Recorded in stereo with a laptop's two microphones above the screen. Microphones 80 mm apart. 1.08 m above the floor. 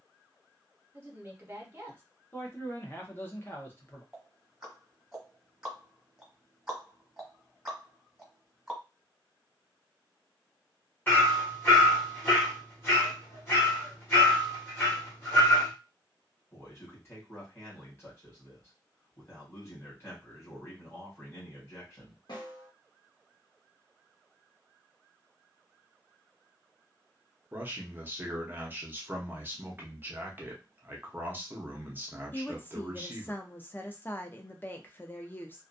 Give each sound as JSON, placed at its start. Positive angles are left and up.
{"t": 0.9, "sound": "a woman speaking", "side_deg": -25, "distance_m": 0.7}
{"t": 2.3, "sound": "a man speaking", "side_deg": 30, "distance_m": 0.7}
{"t": 4.1, "sound": "ticking", "side_deg": -10, "distance_m": 1.1}
{"t": 11.1, "sound": "hammering", "side_deg": 30, "distance_m": 1.1}
{"t": 16.5, "sound": "a man speaking", "side_deg": 30, "distance_m": 1.3}
{"t": 22.3, "sound": "a snare drum", "side_deg": 60, "distance_m": 1.3}
{"t": 27.5, "sound": "a man speaking", "side_deg": -25, "distance_m": 0.7}
{"t": 32.3, "sound": "a woman speaking", "side_deg": 25, "distance_m": 0.5}